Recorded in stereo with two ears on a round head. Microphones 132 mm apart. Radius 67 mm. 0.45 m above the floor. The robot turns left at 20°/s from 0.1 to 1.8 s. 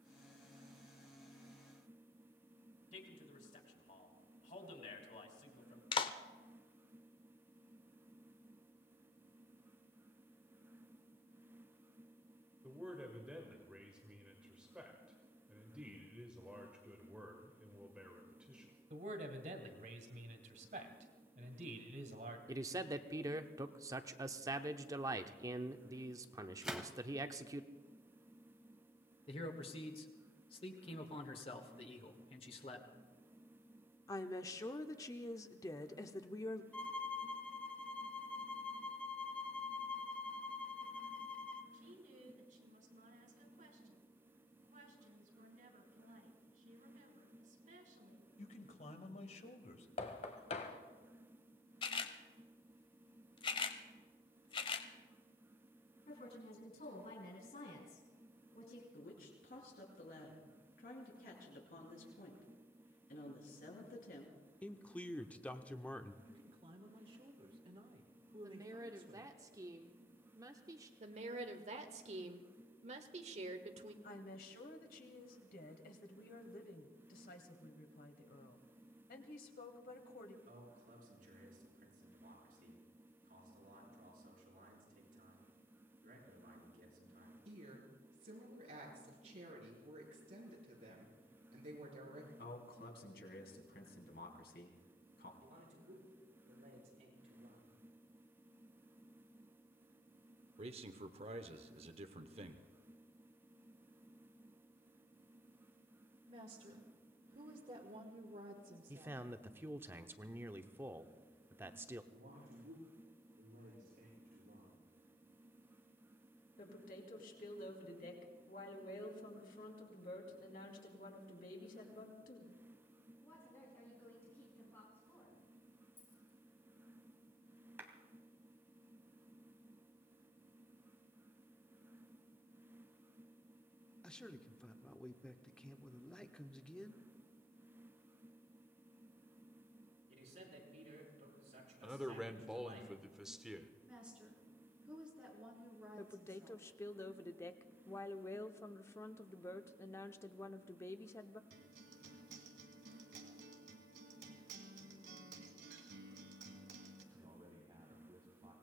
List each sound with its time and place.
2.9 s a man speaking: 50° left (ahead or behind), 3.5 m
5.9 s a clap: 35° left (ahead or behind), 0.8 m
12.6 s a man speaking: 10° right (ahead or behind), 1.8 m
18.9 s a man speaking: 50° right (ahead or behind), 2 m
22.5 s a man speaking: 20° right (ahead or behind), 0.7 m
26.6 s a gunshot: 5° right (ahead or behind), 1.0 m
29.3 s a man speaking: 40° left (ahead or behind), 1.6 m
34.1 s a woman speaking: 25° left (ahead or behind), 0.9 m
36.7 s a violin: 10° left (ahead or behind), 1.1 m
41.7 s a woman speaking: 55° right (ahead or behind), 4 m
48.4 s a man speaking: 50° left (ahead or behind), 1.8 m
50.0 s knocking: 50° left (ahead or behind), 1.6 m
51.8 s a camera shutter: 35° left (ahead or behind), 1.1 m
56.1 s a woman speaking: 50° left (ahead or behind), 4 m
58.9 s a woman speaking: 70° left (ahead or behind), 6 m
64.6 s a man speaking: 10° left (ahead or behind), 0.8 m
66.2 s a man speaking: 35° right (ahead or behind), 1.6 m
68.4 s a woman speaking: 20° right (ahead or behind), 0.9 m
71.0 s a woman speaking: 50° right (ahead or behind), 1.1 m
74.0 s a woman speaking: 65° left (ahead or behind), 2.5 m
80.5 s a man speaking: 65° right (ahead or behind), 6.5 m
87.5 s a woman speaking: 50° right (ahead or behind), 6.5 m
92.4 s a man speaking: 75° left (ahead or behind), 3.5 m
95.4 s a man speaking: 50° right (ahead or behind), 7.5 m
100.6 s a man speaking: 40° right (ahead or behind), 0.9 m
106.3 s a woman speaking: 45° right (ahead or behind), 1.6 m
108.9 s a man speaking: 15° right (ahead or behind), 0.7 m
112.1 s a man speaking: 65° right (ahead or behind), 8.5 m
116.6 s a woman speaking: 60° left (ahead or behind), 3.5 m
123.2 s a woman speaking: 15° left (ahead or behind), 4 m
126.0 s a dropped coin: 15° left (ahead or behind), 5.5 m
127.8 s a clap: 15° right (ahead or behind), 1.9 m
134.0 s a man speaking: 5° left (ahead or behind), 0.9 m
140.1 s a man speaking: 50° right (ahead or behind), 6.5 m
141.8 s a man speaking: 5° right (ahead or behind), 1.0 m
143.8 s a woman speaking: 10° right (ahead or behind), 4.5 m
146.0 s a woman speaking: 20° left (ahead or behind), 0.7 m
151.5 s a guitar: 85° right, 2 m
157.1 s a man speaking: 30° right (ahead or behind), 3 m